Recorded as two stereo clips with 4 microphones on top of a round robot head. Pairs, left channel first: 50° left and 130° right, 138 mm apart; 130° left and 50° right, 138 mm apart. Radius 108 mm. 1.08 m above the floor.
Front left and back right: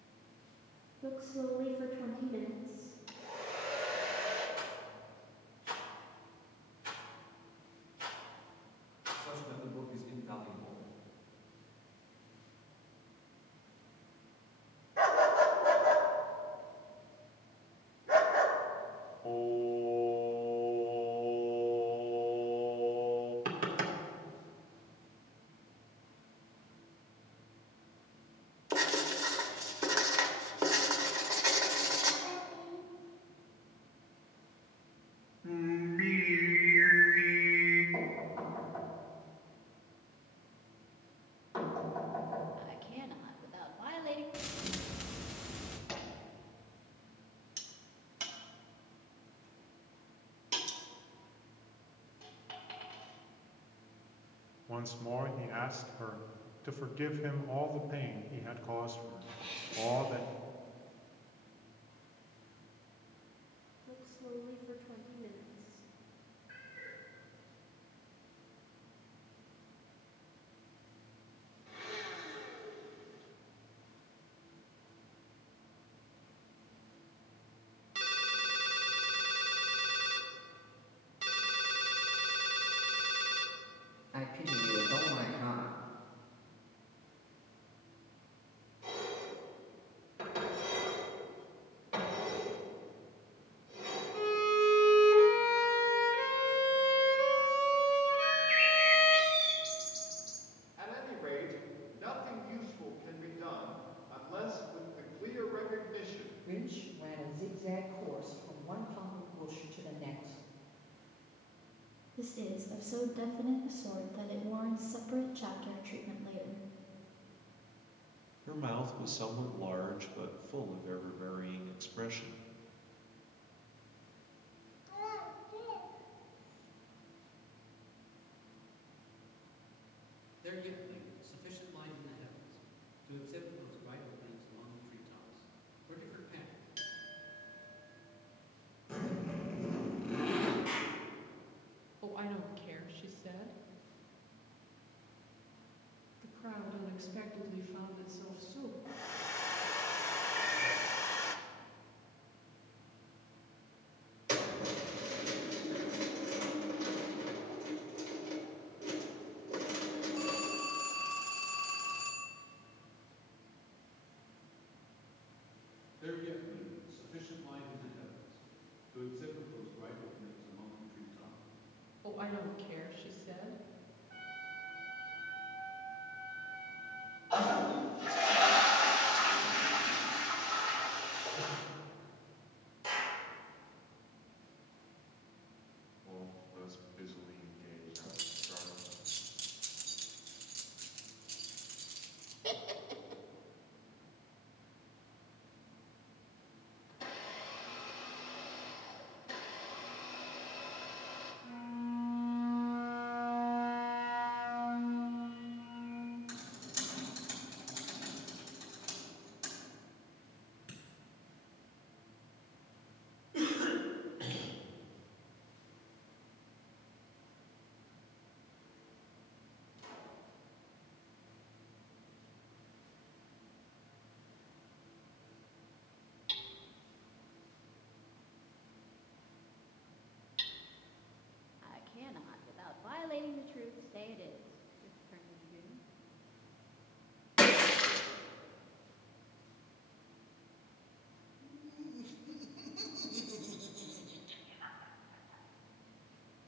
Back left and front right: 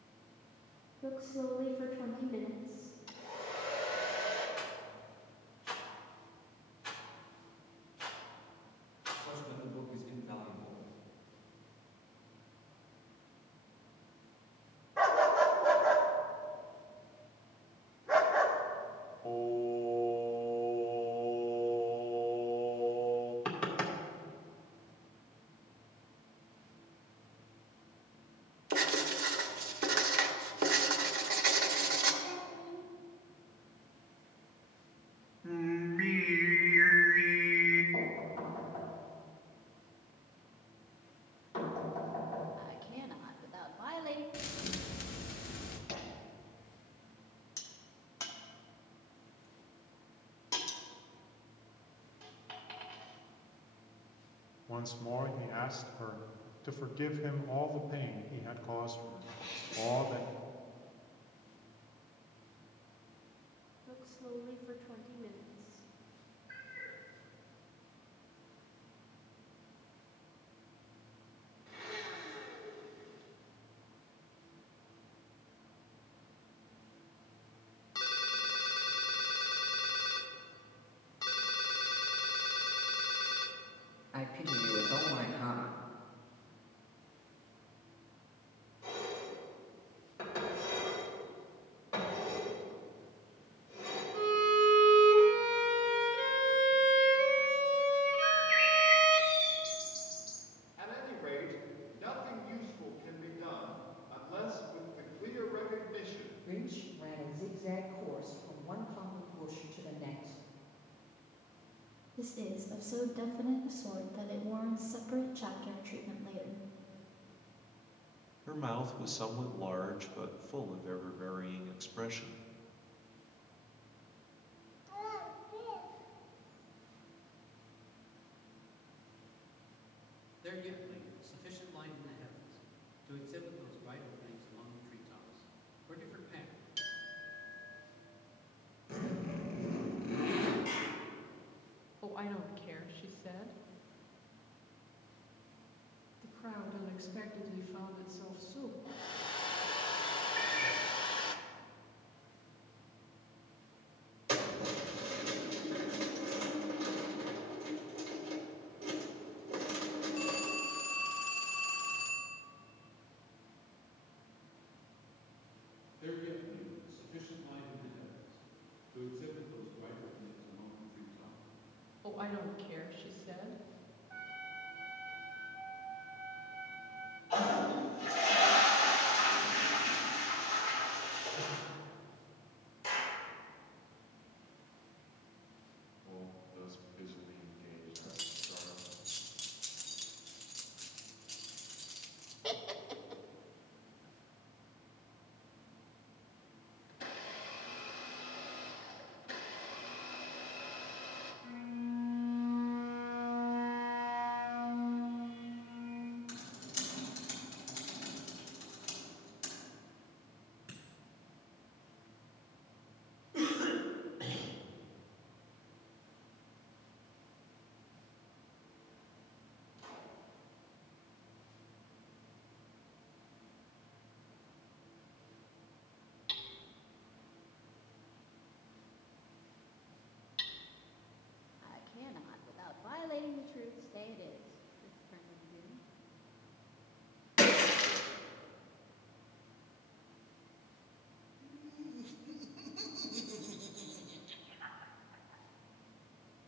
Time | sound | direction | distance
1.0 | a woman speaking | 155° right | 1.6 m
3.1 | a hair dryer | 175° right | 1.5 m
4.6 | a rattle | 145° right | 1.7 m
9.1 | a man speaking | 160° left | 3 m
15.0 | a dog barking | 135° right | 0.9 m
19.2 | singing | 80° left | 0.7 m
23.4 | knocking | 150° right | 0.9 m
28.7 | writing | 60° right | 0.7 m
32.2 | a child speaking | 140° left | 3.5 m
35.4 | singing | 140° right | 0.9 m
37.9 | knocking | 170° left | 3 m
42.6 | a woman speaking | 110° right | 0.7 m
44.3 | a thud | 145° left | 0.7 m
45.9 | a pop | 145° left | 2.5 m
47.6 | a crack | 160° right | 0.9 m
52.2 | a dropped coin | 80° right | 1.0 m
54.7 | a man speaking | 165° left | 0.9 m
59.2 | a sneeze | 170° right | 0.9 m
63.9 | a woman speaking | 140° right | 1.1 m
66.5 | a cat meowing | 165° right | 2.5 m
71.7 | a blender | 135° right | 0.8 m
78.0 | a ringtone | 165° right | 0.7 m
84.1 | a man speaking | 130° right | 1.2 m
88.8 | dishes clattering | 160° right | 3.5 m
94.1 | a violin | 15° right | 1.0 m
98.2 | a bird | straight behind | 0.8 m
100.8 | a man speaking | 170° left | 3 m
106.4 | a woman speaking | 175° right | 1.4 m
112.2 | a woman speaking | 120° right | 0.8 m
118.5 | a man speaking | 140° right | 0.8 m
124.9 | a child speaking | 35° left | 0.5 m
130.4 | a man speaking | 135° right | 1.9 m
136.8 | a clink | 95° right | 1.0 m
138.9 | a zipper | 140° left | 2.5 m
140.7 | a clap | 150° left | 1.5 m
142.0 | a woman speaking | 155° right | 0.7 m
146.2 | a woman speaking | 155° right | 1.5 m
148.8 | a hair dryer | 110° left | 0.7 m
150.3 | a cat meowing | 55° left | 1.0 m
154.3 | keys jangling | 95° right | 1.1 m
160.1 | a phone ringing | 165° left | 1.2 m
166.0 | a man speaking | 155° left | 3 m
172.0 | a woman speaking | 105° right | 1.6 m
174.1 | a trumpet | 125° right | 0.5 m
177.3 | a toilet flushing | 170° left | 2.5 m
182.8 | a clap | 175° left | 2.5 m
186.0 | a man speaking | 145° left | 2 m
187.9 | keys jangling | 140° right | 0.6 m
192.4 | laughter | 135° right | 0.9 m
196.9 | a blender | 110° left | 0.8 m
201.4 | a flute | 160° left | 1.5 m
206.3 | typing on a keyboard | 165° left | 2 m
210.7 | a dropped coin | 120° right | 1.4 m
213.3 | a cough | 115° right | 1.8 m
219.8 | a pop | 115° right | 2.5 m
226.3 | hammering | 150° right | 0.8 m
231.6 | a woman speaking | 165° left | 0.5 m
237.4 | a splash | 135° left | 1.4 m
241.4 | laughter | 90° right | 1.1 m